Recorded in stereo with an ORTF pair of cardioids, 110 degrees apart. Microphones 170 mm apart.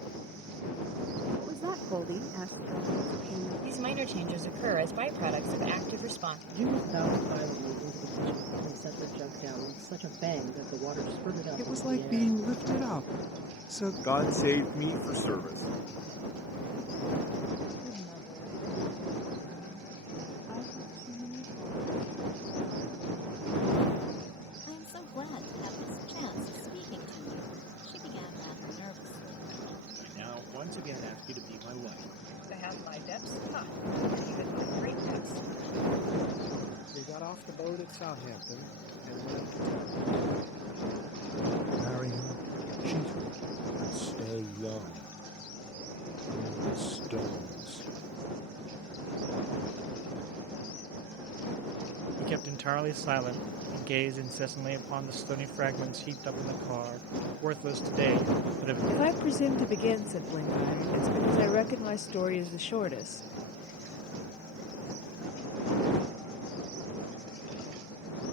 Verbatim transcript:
What was that, Colby? Asked the These minor changes occur as byproducts of active response. Judith bowed silently into the kitchen and set the jug down with such a bang that the water spurted up. It was like being lifted up. So God saved me for service. I'm so glad to have this chance of speaking to you. She began rather nervously. I now once again ask you to be my wife. To have my depths cut, and even my great depths. We got off the boat at Southampton and went up to marry her, cheat her, and stay young. In the stones. He kept entirely silent and gazed incessantly upon the stony fragments heaped up in the car, worthless today. But if, if I presume to begin, said Blenkiron, it's because I reckon my story is the shortest.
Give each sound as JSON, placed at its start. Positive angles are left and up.
{"t": 1.4, "sound": "a woman speaking", "azimuth_deg": -25}
{"t": 3.6, "sound": "a woman speaking", "azimuth_deg": -45}
{"t": 6.5, "sound": "a woman speaking", "azimuth_deg": -70}
{"t": 11.6, "sound": "a woman speaking", "azimuth_deg": 5}
{"t": 14.0, "sound": "a man speaking", "azimuth_deg": 15}
{"t": 17.8, "sound": "a woman speaking", "azimuth_deg": 10}
{"t": 24.7, "sound": "a woman speaking", "azimuth_deg": 35}
{"t": 30.0, "sound": "a man speaking", "azimuth_deg": -45}
{"t": 32.5, "sound": "a woman speaking", "azimuth_deg": 55}
{"t": 36.9, "sound": "a man speaking", "azimuth_deg": 60}
{"t": 41.8, "sound": "a man speaking", "azimuth_deg": 0}
{"t": 52.2, "sound": "a man speaking", "azimuth_deg": -65}
{"t": 58.9, "sound": "a woman speaking", "azimuth_deg": 45}